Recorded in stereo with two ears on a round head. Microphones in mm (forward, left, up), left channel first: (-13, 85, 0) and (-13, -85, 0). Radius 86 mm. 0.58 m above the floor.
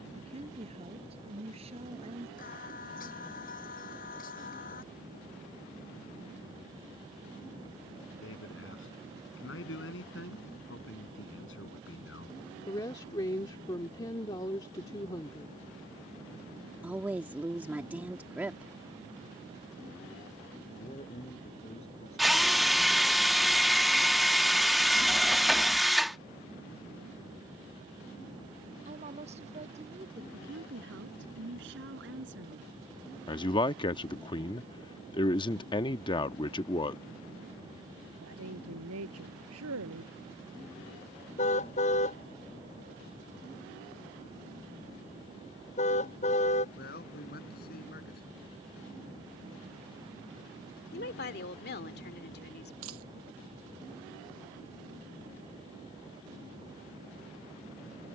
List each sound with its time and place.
0.1 s a woman speaking: 30° right (ahead or behind)
2.4 s singing: 40° left (ahead or behind)
8.2 s a man speaking: 60° left (ahead or behind)
12.7 s a woman speaking: 20° left (ahead or behind)
16.8 s a woman speaking: 10° right (ahead or behind)
20.8 s a man speaking: 30° left (ahead or behind)
22.2 s a drill: centre (ahead or behind)
28.9 s a woman speaking: 30° right (ahead or behind)
30.3 s a woman speaking: 60° right (ahead or behind)
33.3 s a man speaking: 25° left (ahead or behind)
38.2 s a woman speaking: 80° right
41.4 s a car horn: 35° left (ahead or behind)
46.8 s a man speaking: 45° left (ahead or behind)
50.9 s a woman speaking: 55° left (ahead or behind)
52.8 s a dropped coin: 85° right